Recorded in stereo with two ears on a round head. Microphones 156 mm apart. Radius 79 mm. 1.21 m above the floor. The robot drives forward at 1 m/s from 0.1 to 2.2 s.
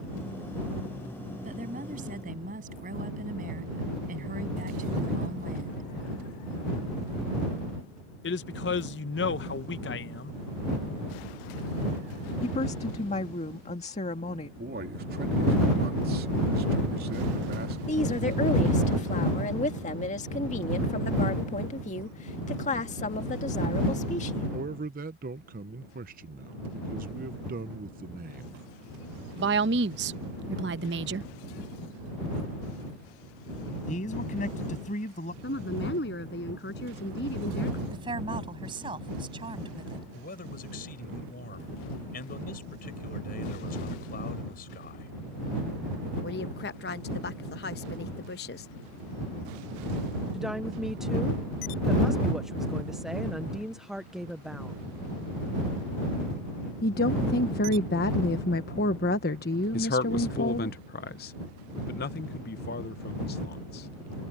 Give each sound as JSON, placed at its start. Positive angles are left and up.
{"t": 1.4, "sound": "a woman speaking", "side_deg": -45}
{"t": 8.2, "sound": "a man speaking", "side_deg": 65}
{"t": 12.4, "sound": "a woman speaking", "side_deg": 40}
{"t": 14.6, "sound": "a man speaking", "side_deg": -55}
{"t": 17.9, "sound": "a woman speaking", "side_deg": 45}
{"t": 24.5, "sound": "a man speaking", "side_deg": -55}
{"t": 29.4, "sound": "a woman speaking", "side_deg": -65}
{"t": 33.9, "sound": "a man speaking", "side_deg": 45}
{"t": 35.4, "sound": "a woman speaking", "side_deg": 65}
{"t": 37.9, "sound": "a woman speaking", "side_deg": -25}
{"t": 40.1, "sound": "a man speaking", "side_deg": 55}
{"t": 46.2, "sound": "a woman speaking", "side_deg": 60}
{"t": 50.3, "sound": "a woman speaking", "side_deg": -5}
{"t": 56.8, "sound": "a woman speaking", "side_deg": 60}
{"t": 59.7, "sound": "a man speaking", "side_deg": 55}
{"t": 61.9, "sound": "a man speaking", "side_deg": 65}